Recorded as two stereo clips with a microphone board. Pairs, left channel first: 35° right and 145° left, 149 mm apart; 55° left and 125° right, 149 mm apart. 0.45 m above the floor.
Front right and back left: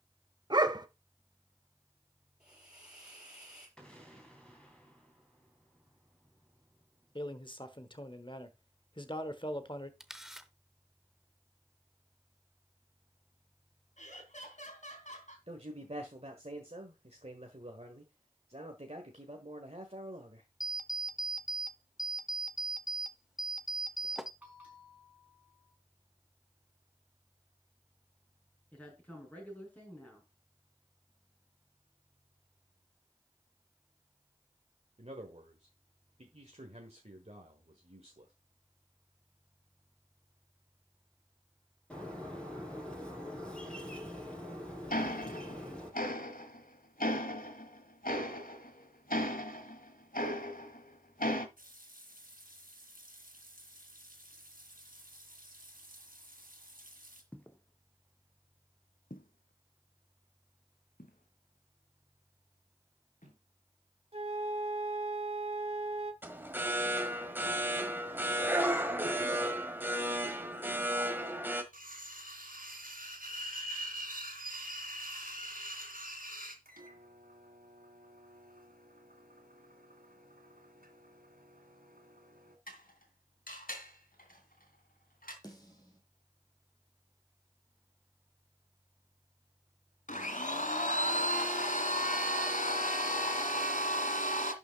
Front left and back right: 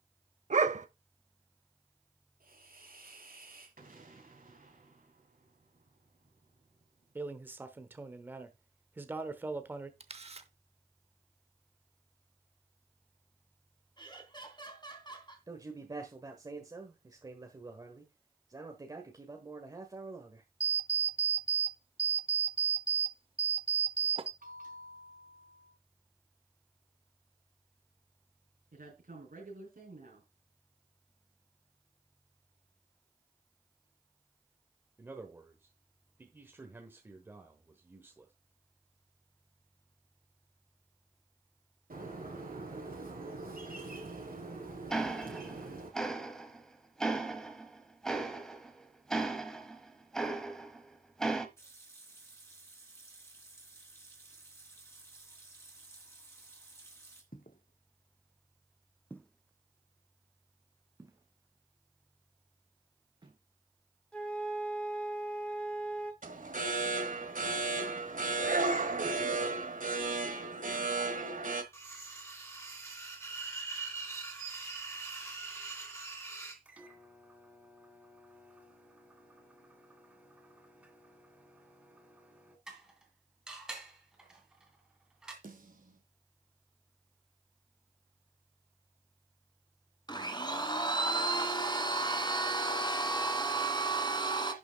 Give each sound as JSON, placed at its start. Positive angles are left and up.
{"t": 0.5, "sound": "a dog barking", "azimuth_deg": -155, "distance_m": 0.7}
{"t": 2.4, "sound": "a hiss", "azimuth_deg": -130, "distance_m": 5.0}
{"t": 3.8, "sound": "an explosion", "azimuth_deg": -120, "distance_m": 3.5}
{"t": 7.2, "sound": "a man speaking", "azimuth_deg": -55, "distance_m": 1.0}
{"t": 10.0, "sound": "a camera shutter", "azimuth_deg": -130, "distance_m": 0.8}
{"t": 14.0, "sound": "laughter", "azimuth_deg": 0, "distance_m": 3.0}
{"t": 15.5, "sound": "a man speaking", "azimuth_deg": 175, "distance_m": 1.3}
{"t": 20.6, "sound": "an alarm clock", "azimuth_deg": -130, "distance_m": 0.6}
{"t": 24.4, "sound": "a bell", "azimuth_deg": -135, "distance_m": 4.5}
{"t": 28.7, "sound": "a woman speaking", "azimuth_deg": -115, "distance_m": 5.0}
{"t": 35.0, "sound": "a man speaking", "azimuth_deg": 165, "distance_m": 1.3}
{"t": 41.9, "sound": "a bird", "azimuth_deg": -115, "distance_m": 5.0}
{"t": 44.9, "sound": "ticking", "azimuth_deg": -30, "distance_m": 1.2}
{"t": 51.6, "sound": "a running tap", "azimuth_deg": 130, "distance_m": 2.5}
{"t": 57.3, "sound": "footsteps", "azimuth_deg": 45, "distance_m": 1.2}
{"t": 64.1, "sound": "a flute", "azimuth_deg": 135, "distance_m": 1.3}
{"t": 66.2, "sound": "an alarm", "azimuth_deg": -140, "distance_m": 1.4}
{"t": 71.7, "sound": "cutlery clinking", "azimuth_deg": 125, "distance_m": 3.0}
{"t": 76.7, "sound": "a microwave", "azimuth_deg": 155, "distance_m": 2.5}
{"t": 82.7, "sound": "dishes clattering", "azimuth_deg": -40, "distance_m": 2.5}
{"t": 85.4, "sound": "a snare drum", "azimuth_deg": -100, "distance_m": 4.0}
{"t": 90.1, "sound": "a blender", "azimuth_deg": -5, "distance_m": 1.3}